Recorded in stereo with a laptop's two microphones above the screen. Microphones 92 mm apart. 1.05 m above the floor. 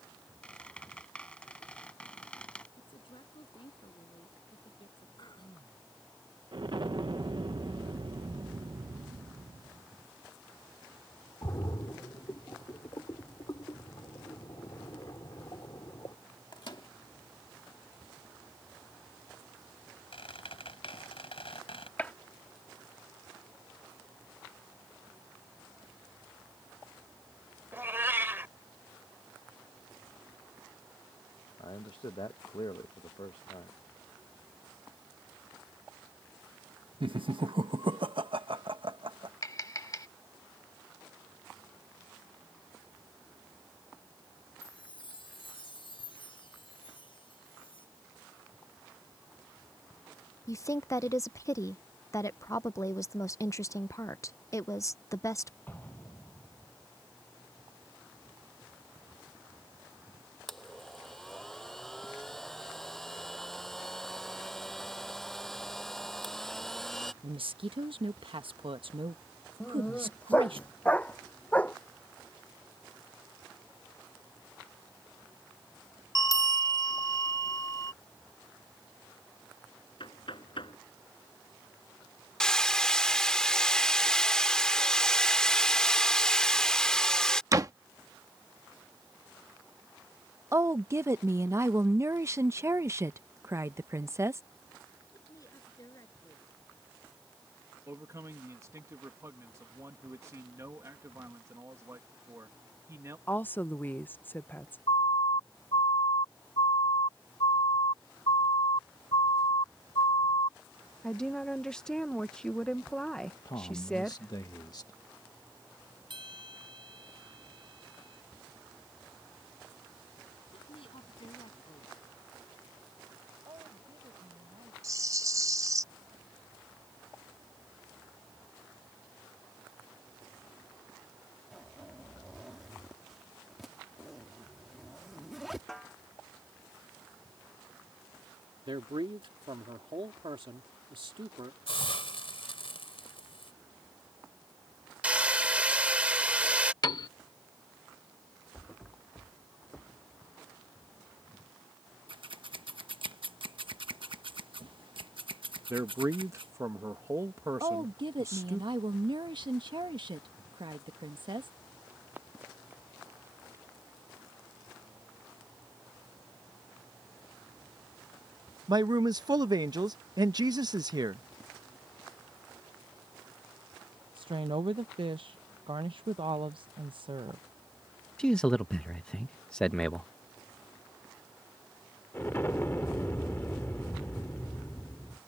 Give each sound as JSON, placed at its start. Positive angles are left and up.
{"t": 0.4, "sound": "a squeak", "side_deg": 10}
{"t": 2.8, "sound": "a woman speaking", "side_deg": 65}
{"t": 5.2, "sound": "throat clearing", "side_deg": 55}
{"t": 6.5, "sound": "an explosion", "side_deg": -60}
{"t": 11.4, "sound": "a splash", "side_deg": 50}
{"t": 16.5, "sound": "a microwave", "side_deg": 60}
{"t": 20.1, "sound": "a squeak", "side_deg": 85}
{"t": 22.0, "sound": "a gunshot", "side_deg": 15}
{"t": 27.7, "sound": "a cat meowing", "side_deg": -25}
{"t": 31.6, "sound": "a man speaking", "side_deg": 65}
{"t": 37.0, "sound": "laughter", "side_deg": -70}
{"t": 39.4, "sound": "tapping", "side_deg": 40}
{"t": 44.6, "sound": "a chime", "side_deg": 70}
{"t": 50.5, "sound": "a woman speaking", "side_deg": 35}
{"t": 55.7, "sound": "an explosion", "side_deg": 20}
{"t": 60.5, "sound": "a blender", "side_deg": 5}
{"t": 67.2, "sound": "a woman speaking", "side_deg": -75}
{"t": 69.6, "sound": "a dog barking", "side_deg": 15}
{"t": 76.2, "sound": "a bell", "side_deg": 40}
{"t": 80.0, "sound": "knocking", "side_deg": 65}
{"t": 82.4, "sound": "hammering", "side_deg": 10}
{"t": 87.5, "sound": "a door slam", "side_deg": -40}
{"t": 90.5, "sound": "a woman speaking", "side_deg": -30}
{"t": 95.1, "sound": "a woman speaking", "side_deg": 40}
{"t": 97.9, "sound": "a man speaking", "side_deg": -35}
{"t": 103.3, "sound": "a woman speaking", "side_deg": 20}
{"t": 104.9, "sound": "a siren", "side_deg": 85}
{"t": 111.0, "sound": "a woman speaking", "side_deg": 10}
{"t": 113.5, "sound": "a man speaking", "side_deg": 45}
{"t": 116.1, "sound": "a bell", "side_deg": -65}
{"t": 120.5, "sound": "a woman speaking", "side_deg": 80}
{"t": 123.5, "sound": "a woman speaking", "side_deg": -50}
{"t": 124.8, "sound": "a rattle", "side_deg": -35}
{"t": 131.5, "sound": "a zipper", "side_deg": -5}
{"t": 135.7, "sound": "a snare drum", "side_deg": 5}
{"t": 138.7, "sound": "a man speaking", "side_deg": -70}
{"t": 141.7, "sound": "a hiss", "side_deg": 85}
{"t": 145.0, "sound": "hammering", "side_deg": -15}
{"t": 146.8, "sound": "a piano", "side_deg": 50}
{"t": 148.5, "sound": "a thud", "side_deg": 0}
{"t": 152.1, "sound": "scissors", "side_deg": -70}
{"t": 155.7, "sound": "a man speaking", "side_deg": -30}
{"t": 157.6, "sound": "a woman speaking", "side_deg": -60}
{"t": 161.9, "sound": "running footsteps", "side_deg": -20}
{"t": 168.7, "sound": "a man speaking", "side_deg": -50}
{"t": 174.2, "sound": "a woman speaking", "side_deg": -70}
{"t": 178.2, "sound": "a man speaking", "side_deg": 10}
{"t": 182.1, "sound": "an explosion", "side_deg": 25}